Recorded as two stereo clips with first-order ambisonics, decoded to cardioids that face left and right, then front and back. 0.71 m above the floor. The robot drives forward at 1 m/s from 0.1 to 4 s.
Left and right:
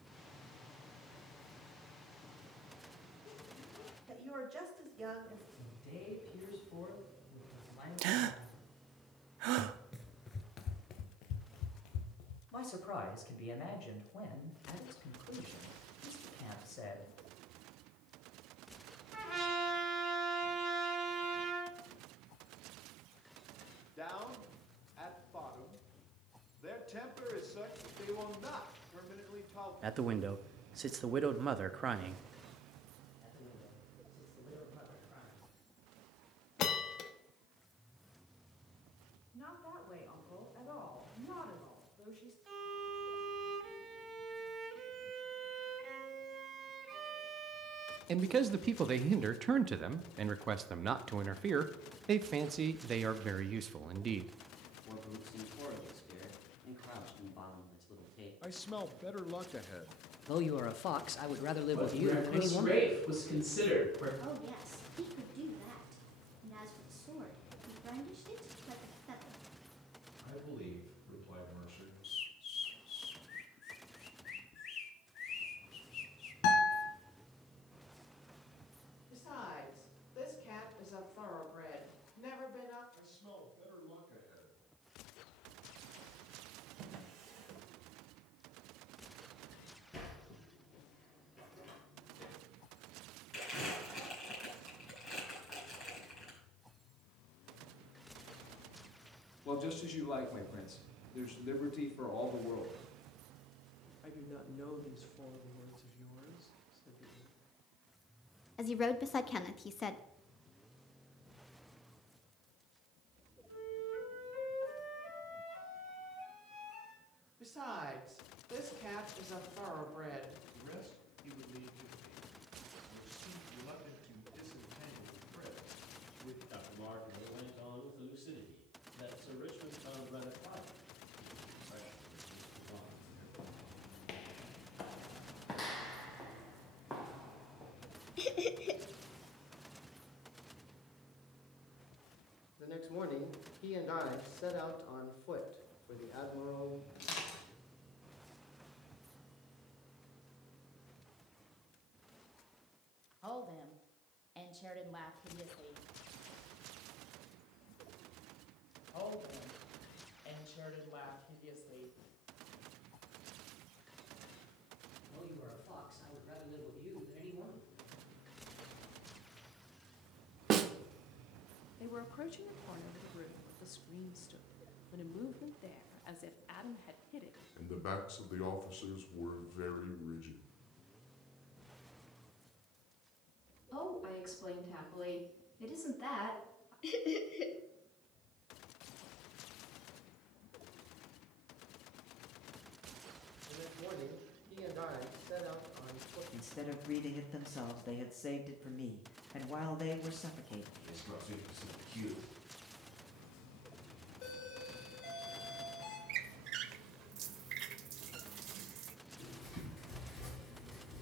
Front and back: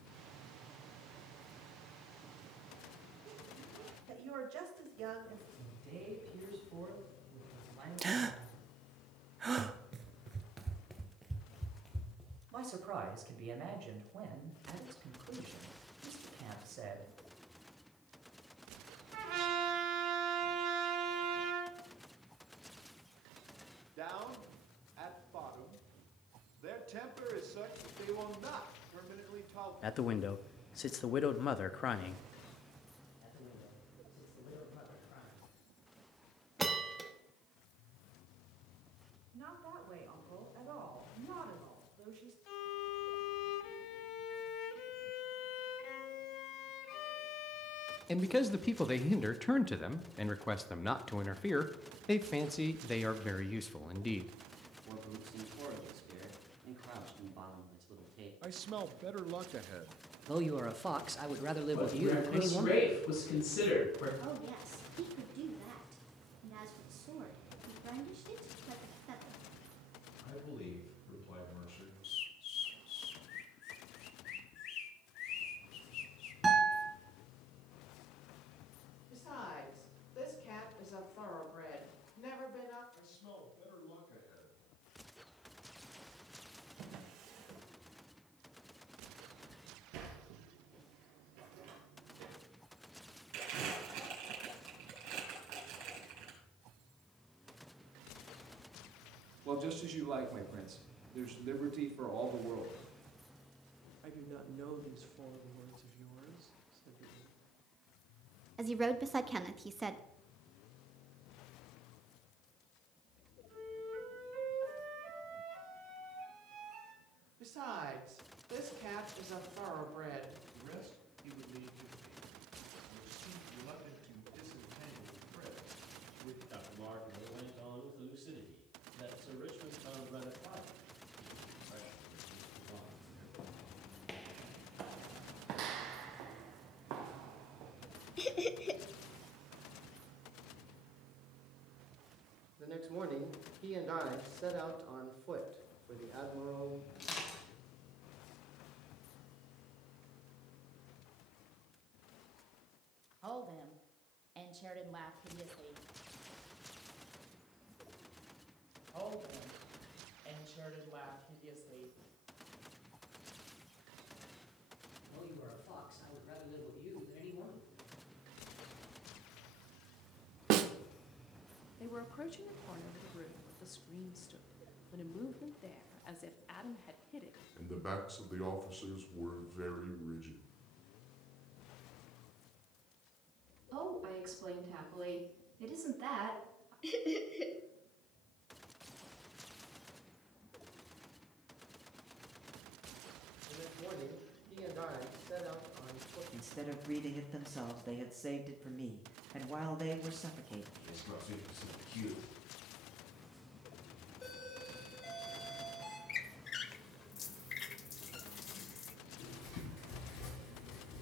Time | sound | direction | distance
4.1 | a woman speaking | 165° right | 3 m
5.6 | a man speaking | 135° left | 4.5 m
8.0 | a gasp | 110° right | 0.6 m
9.6 | running footsteps | 155° right | 0.7 m
12.5 | a man speaking | 135° left | 3 m
19.1 | a trumpet | 175° left | 4 m
24.0 | a man speaking | 165° left | 1.7 m
29.8 | a man speaking | 40° right | 0.6 m
33.2 | a man speaking | straight ahead | 3 m
36.6 | a bell | 100° left | 0.9 m
39.3 | a woman speaking | 155° left | 3 m
42.5 | a violin | 25° right | 0.9 m
48.1 | a man speaking | 75° right | 0.6 m
54.9 | a man speaking | 145° left | 2 m
58.4 | a man speaking | 160° left | 0.5 m
60.3 | a man speaking | 105° left | 0.7 m
61.7 | a woman speaking | 20° left | 7 m
64.2 | a woman speaking | 155° right | 1.5 m
70.2 | a man speaking | 15° left | 5.5 m
72.0 | a bird | 35° left | 1.0 m
76.4 | a guitar | 100° left | 2 m
79.1 | a woman speaking | 45° left | 2 m
82.9 | a man speaking | 5° left | 7 m
86.8 | a drawer | 135° right | 1.6 m
89.9 | a sliding door | 170° left | 3.5 m
93.3 | crumpling | 165° left | 5.5 m
99.5 | a man speaking | 140° left | 2 m
104.0 | a woman speaking | 160° left | 1.4 m
108.6 | a woman speaking | 120° left | 0.6 m
113.5 | a flute | 140° left | 4.5 m
117.4 | a woman speaking | 175° right | 2 m
120.5 | a man speaking | 175° right | 4.5 m
126.5 | a man speaking | 125° left | 3.5 m
133.4 | footsteps | 35° left | 1.1 m
138.2 | laughter | 65° left | 0.5 m
142.6 | a man speaking | 120° left | 2 m
146.9 | crushing | 60° left | 3 m
153.2 | a woman speaking | 170° left | 1.0 m
158.9 | a woman speaking | 105° left | 3 m
165.1 | a man speaking | 10° left | 6 m
170.5 | a snare drum | 145° right | 0.8 m
171.8 | a woman speaking | 70° left | 1.0 m
177.6 | a man speaking | 90° left | 1.5 m
183.7 | a woman speaking | 155° left | 5 m
186.8 | laughter | 85° left | 1.2 m
193.5 | a man speaking | 115° right | 2 m
196.3 | a man speaking | 115° left | 1.0 m
200.8 | a man speaking | 5° left | 6.5 m
204.2 | a doorbell | 70° left | 3.5 m
206.1 | a squeak | 60° right | 0.6 m
209.2 | writing | 25° left | 7 m